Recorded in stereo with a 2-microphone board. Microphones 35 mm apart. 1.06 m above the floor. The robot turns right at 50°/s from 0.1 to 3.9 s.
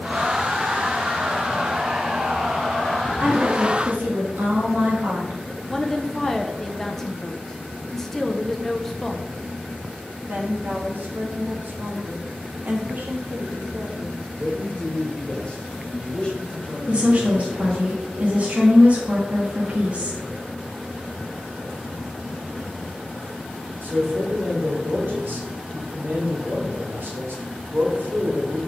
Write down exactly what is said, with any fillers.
I will take Kissy with all my heart. One of them fired at the advancing boat, and still there was no response. Then Robert swimming up stronger, and pushing Kitty toward him. The Socialist Party is a strenuous worker for peace. Sir Ferdinand of Borges, who commanded one of the vessels, broke through a weak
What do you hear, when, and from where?
3.2 s a woman speaking: 150° right, 1.7 m; by 5.4 s 115° right, 1.7 m
5.7 s a woman speaking: 10° left (ahead or behind), 0.7 m
10.3 s a woman speaking: 65° right (ahead or behind), 1.5 m
14.3 s a man speaking: 30° left (ahead or behind), 1.5 m
16.9 s a woman speaking: 35° right (ahead or behind), 1.4 m
23.8 s a man speaking: 75° right (ahead or behind), 1.8 m